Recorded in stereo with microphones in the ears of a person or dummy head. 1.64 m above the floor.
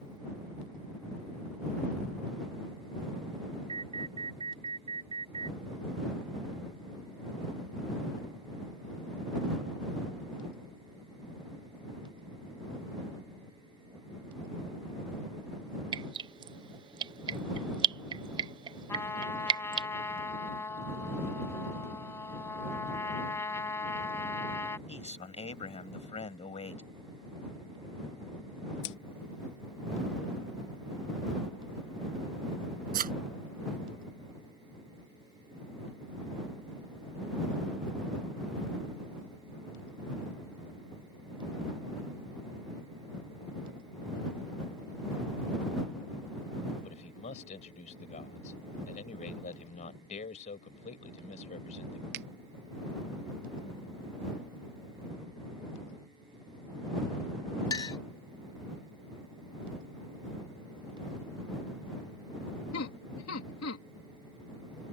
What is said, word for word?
On Abraham the friend await. But if he must introduce the gods, at any rate let him not dare so completely to misrepresent them.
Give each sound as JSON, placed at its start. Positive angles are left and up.
{"t": 3.7, "sound": "an alarm", "side_deg": -35}
{"t": 15.9, "sound": "dripping", "side_deg": -20}
{"t": 18.9, "sound": "a trumpet", "side_deg": 15}
{"t": 24.9, "sound": "a man speaking", "side_deg": 35}
{"t": 28.8, "sound": "scissors", "side_deg": 75}
{"t": 32.9, "sound": "a thud", "side_deg": -50}
{"t": 46.8, "sound": "a man speaking", "side_deg": 45}
{"t": 52.1, "sound": "a finger snap", "side_deg": -60}
{"t": 57.7, "sound": "a clink", "side_deg": 25}
{"t": 62.7, "sound": "laughter", "side_deg": 85}